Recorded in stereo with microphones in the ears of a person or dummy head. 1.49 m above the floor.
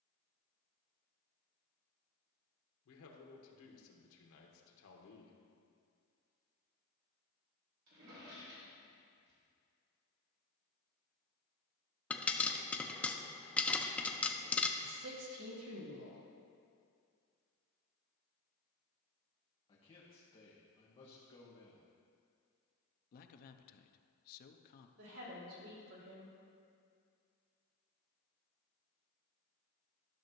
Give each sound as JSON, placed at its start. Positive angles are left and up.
{"t": 2.9, "sound": "a man speaking", "side_deg": 70, "distance_m": 1.5}
{"t": 7.9, "sound": "a drawer", "side_deg": -60, "distance_m": 2.0}
{"t": 12.1, "sound": "a pop", "side_deg": 5, "distance_m": 0.5}
{"t": 14.8, "sound": "a man speaking", "side_deg": -80, "distance_m": 1.9}
{"t": 19.7, "sound": "a man speaking", "side_deg": 30, "distance_m": 1.6}
{"t": 23.1, "sound": "a man speaking", "side_deg": 50, "distance_m": 0.6}
{"t": 25.0, "sound": "a woman speaking", "side_deg": -80, "distance_m": 3.0}